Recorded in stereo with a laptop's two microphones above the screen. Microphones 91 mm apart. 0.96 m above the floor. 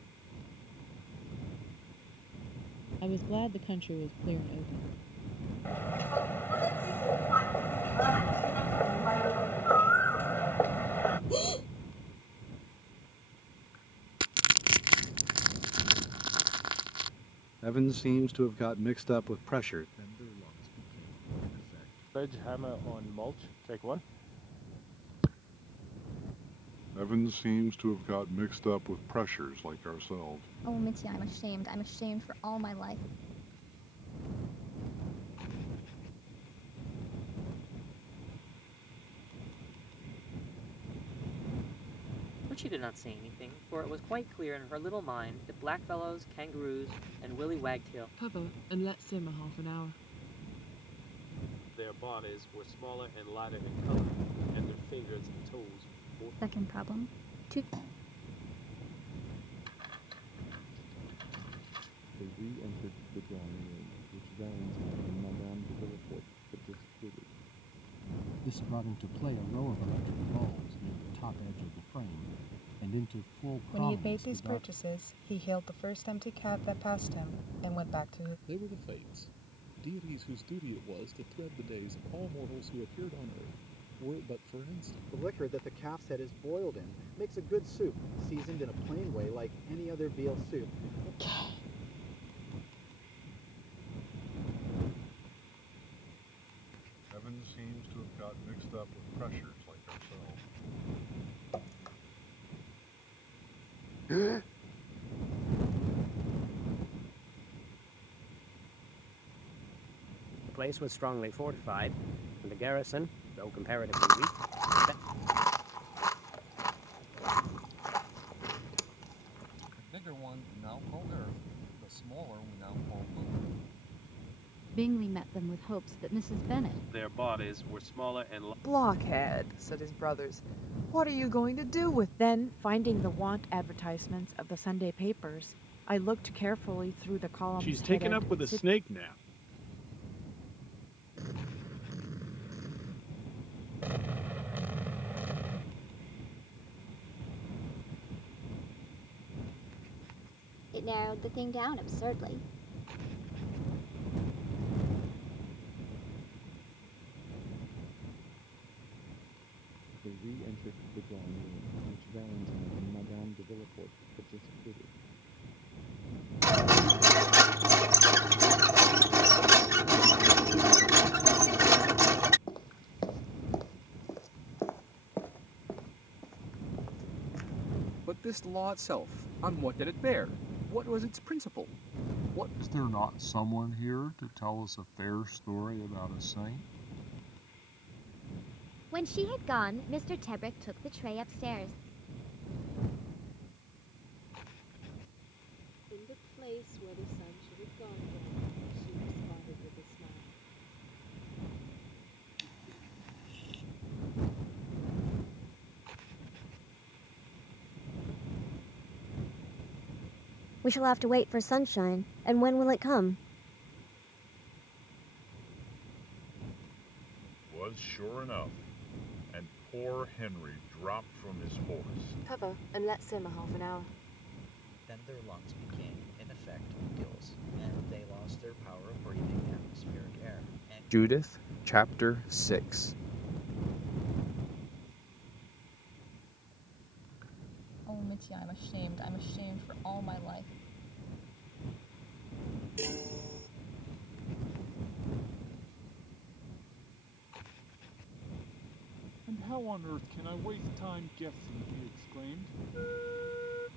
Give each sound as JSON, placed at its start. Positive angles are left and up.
{"t": 3.0, "sound": "a woman speaking", "side_deg": 85}
{"t": 5.7, "sound": "a bird", "side_deg": 20}
{"t": 11.3, "sound": "a gasp", "side_deg": 70}
{"t": 14.2, "sound": "crushing", "side_deg": -65}
{"t": 17.6, "sound": "a man speaking", "side_deg": 10}
{"t": 20.0, "sound": "a man speaking", "side_deg": 50}
{"t": 22.1, "sound": "hammering", "side_deg": -15}
{"t": 26.9, "sound": "a man speaking", "side_deg": -20}
{"t": 30.6, "sound": "a woman speaking", "side_deg": 40}
{"t": 42.5, "sound": "a man speaking", "side_deg": 0}
{"t": 48.2, "sound": "a woman speaking", "side_deg": 70}
{"t": 51.8, "sound": "a man speaking", "side_deg": 65}
{"t": 56.4, "sound": "a woman speaking", "side_deg": -30}
{"t": 57.7, "sound": "a thud", "side_deg": -50}
{"t": 59.7, "sound": "keys jangling", "side_deg": -65}
{"t": 62.2, "sound": "a man speaking", "side_deg": -50}
{"t": 68.4, "sound": "a man speaking", "side_deg": 85}
{"t": 73.7, "sound": "a woman speaking", "side_deg": 65}
{"t": 78.5, "sound": "a man speaking", "side_deg": -80}
{"t": 85.1, "sound": "a man speaking", "side_deg": 0}
{"t": 91.2, "sound": "whispering", "side_deg": 50}
{"t": 97.1, "sound": "a man speaking", "side_deg": -20}
{"t": 101.5, "sound": "dripping", "side_deg": 35}
{"t": 104.1, "sound": "a gasp", "side_deg": 20}
{"t": 110.5, "sound": "a man speaking", "side_deg": -30}
{"t": 113.9, "sound": "chewing", "side_deg": 35}
{"t": 119.8, "sound": "a man speaking", "side_deg": -75}
{"t": 124.7, "sound": "a woman speaking", "side_deg": -10}
{"t": 126.9, "sound": "a man speaking", "side_deg": -10}
{"t": 128.6, "sound": "a woman speaking", "side_deg": 35}
{"t": 132.2, "sound": "a woman speaking", "side_deg": 20}
{"t": 137.6, "sound": "a man speaking", "side_deg": 15}
{"t": 141.2, "sound": "an explosion", "side_deg": -35}
{"t": 143.8, "sound": "an explosion", "side_deg": -20}
{"t": 150.7, "sound": "a woman speaking", "side_deg": 50}
{"t": 160.0, "sound": "a man speaking", "side_deg": -50}
{"t": 166.4, "sound": "cutlery clinking", "side_deg": -35}
{"t": 172.5, "sound": "footsteps", "side_deg": 55}
{"t": 178.1, "sound": "a man speaking", "side_deg": -30}
{"t": 182.6, "sound": "a man speaking", "side_deg": 45}
{"t": 188.9, "sound": "a woman speaking", "side_deg": -10}
{"t": 195.9, "sound": "a woman speaking", "side_deg": 80}
{"t": 202.4, "sound": "crushing", "side_deg": 0}
{"t": 210.6, "sound": "a woman speaking", "side_deg": 30}
{"t": 217.3, "sound": "a man speaking", "side_deg": 15}
{"t": 222.3, "sound": "a woman speaking", "side_deg": 35}
{"t": 224.9, "sound": "a man speaking", "side_deg": 0}
{"t": 230.9, "sound": "a man speaking", "side_deg": 35}
{"t": 237.9, "sound": "a woman speaking", "side_deg": 60}
{"t": 242.8, "sound": "a chime", "side_deg": -25}
{"t": 249.3, "sound": "a man speaking", "side_deg": -60}
{"t": 252.7, "sound": "a flute", "side_deg": 65}